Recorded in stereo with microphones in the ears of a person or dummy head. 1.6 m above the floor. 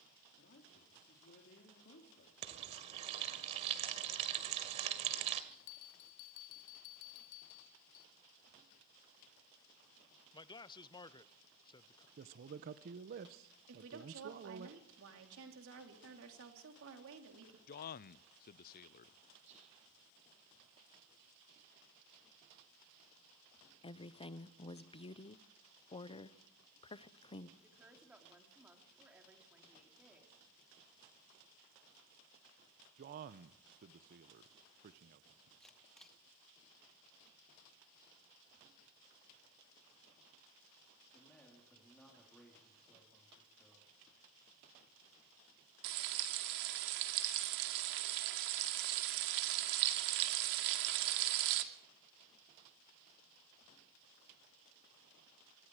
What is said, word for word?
My glasses, Margaret, said the cook. Just hold the cup to your lips. If we don't show up by night, why, chances are we found ourselves so far away that we... John, said the sailor. Everything was beauty, order, perfect cleaning. It occurs about once a month or every twenty-eight days. John, said the sailor, preaching out. The man could not have raised himself on the show.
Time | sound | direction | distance
0.4 | a man speaking | 50° left (ahead or behind) | 3 m
2.4 | frying | 35° right (ahead or behind) | 1.8 m
5.5 | a bell | 60° left (ahead or behind) | 2 m
10.3 | a man speaking | 25° left (ahead or behind) | 0.6 m
12.2 | a man speaking | 50° right (ahead or behind) | 0.8 m
13.7 | a woman speaking | 70° right (ahead or behind) | 3 m
17.7 | a man speaking | 50° left (ahead or behind) | 0.5 m
19.4 | whispering | 35° right (ahead or behind) | 1.4 m
23.8 | a woman speaking | 25° left (ahead or behind) | 0.7 m
27.6 | a woman speaking | 5° right (ahead or behind) | 3.5 m
33.0 | a man speaking | 50° right (ahead or behind) | 0.7 m
35.6 | a camera shutter | centre (ahead or behind) | 2 m
41.1 | a man speaking | 5° left (ahead or behind) | 3.5 m
45.8 | frying | 60° right (ahead or behind) | 1.9 m